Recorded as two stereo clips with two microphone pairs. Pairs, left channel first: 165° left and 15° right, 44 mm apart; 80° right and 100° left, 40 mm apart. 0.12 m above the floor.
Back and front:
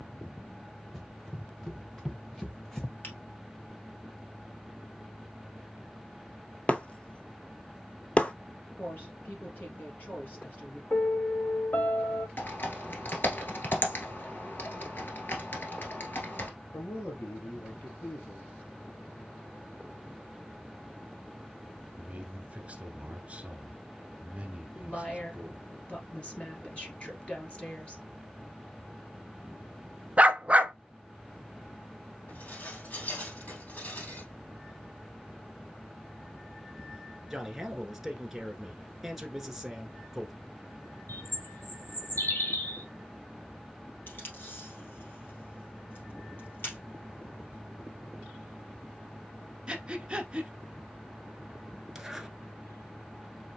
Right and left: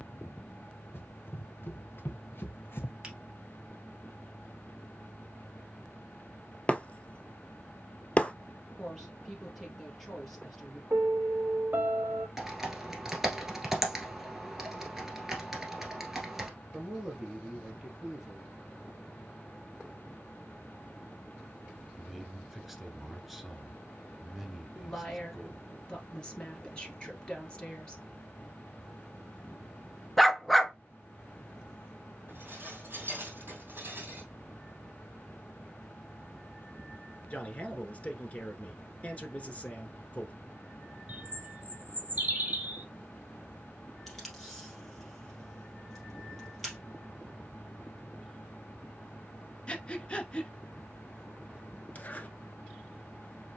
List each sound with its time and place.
0.9 s running footsteps: 110° right, 1.6 m; by 2.9 s 105° right, 0.5 m
3.0 s a finger snap: 165° left, 1.6 m
6.7 s breaking glass: 135° right, 0.6 m
8.8 s a woman speaking: 165° right, 3 m
10.9 s a piano: 125° left, 0.5 m
12.4 s typing on a keyboard: straight behind, 1.4 m
16.7 s a man speaking: 170° left, 2 m
22.0 s a man speaking: 15° left, 1.3 m
24.8 s a woman speaking: 140° right, 2.5 m
30.2 s a dog barking: 5° left, 0.5 m
32.3 s dishes clattering: 125° left, 2.5 m
37.3 s a man speaking: 95° right, 1.3 m
41.1 s a bird: 140° left, 1.4 m
44.1 s tape being pulled: 165° right, 2.5 m
49.7 s breathing: 55° right, 0.9 m
52.0 s a zipper: 90° right, 0.8 m